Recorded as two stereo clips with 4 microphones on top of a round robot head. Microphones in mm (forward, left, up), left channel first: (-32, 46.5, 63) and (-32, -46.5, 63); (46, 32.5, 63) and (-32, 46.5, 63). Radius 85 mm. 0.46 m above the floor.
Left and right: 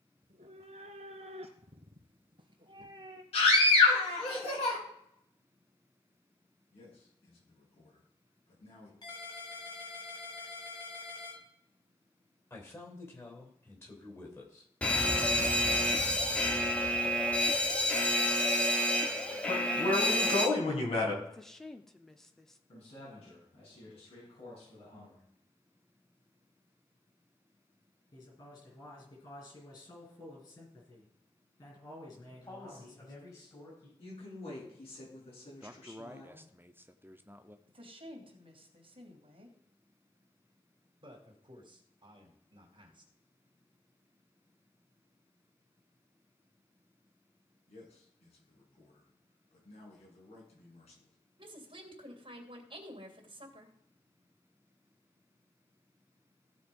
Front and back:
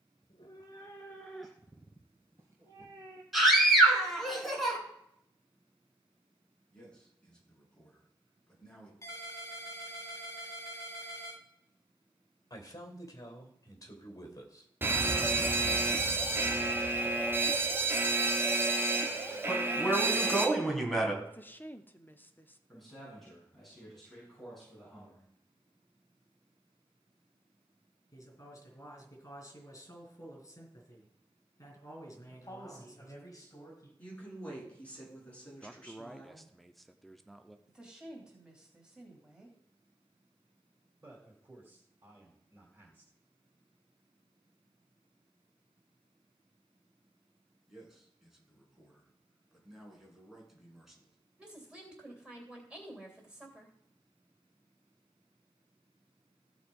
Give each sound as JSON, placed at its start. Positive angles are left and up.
{"t": 0.2, "sound": "a cat meowing", "azimuth_deg": -55, "distance_m": 1.5}
{"t": 3.3, "sound": "a scream", "azimuth_deg": 80, "distance_m": 7.0}
{"t": 6.7, "sound": "a man speaking", "azimuth_deg": 70, "distance_m": 7.0}
{"t": 9.0, "sound": "a ringtone", "azimuth_deg": 45, "distance_m": 3.5}
{"t": 12.5, "sound": "a man speaking", "azimuth_deg": 30, "distance_m": 3.0}
{"t": 14.8, "sound": "a fire alarm", "azimuth_deg": 150, "distance_m": 1.8}
{"t": 19.5, "sound": "a man speaking", "azimuth_deg": 80, "distance_m": 4.5}
{"t": 21.2, "sound": "a woman speaking", "azimuth_deg": 10, "distance_m": 0.8}
{"t": 22.7, "sound": "a man speaking", "azimuth_deg": 80, "distance_m": 6.0}
{"t": 28.1, "sound": "a man speaking", "azimuth_deg": 40, "distance_m": 4.5}
{"t": 32.3, "sound": "a man speaking", "azimuth_deg": 40, "distance_m": 4.0}
{"t": 34.0, "sound": "a woman speaking", "azimuth_deg": 65, "distance_m": 6.5}
{"t": 35.6, "sound": "a man speaking", "azimuth_deg": -95, "distance_m": 0.7}
{"t": 37.7, "sound": "a woman speaking", "azimuth_deg": -110, "distance_m": 3.0}
{"t": 41.0, "sound": "a man speaking", "azimuth_deg": -125, "distance_m": 2.5}
{"t": 47.7, "sound": "a man speaking", "azimuth_deg": 85, "distance_m": 5.0}
{"t": 51.4, "sound": "a woman speaking", "azimuth_deg": -110, "distance_m": 3.0}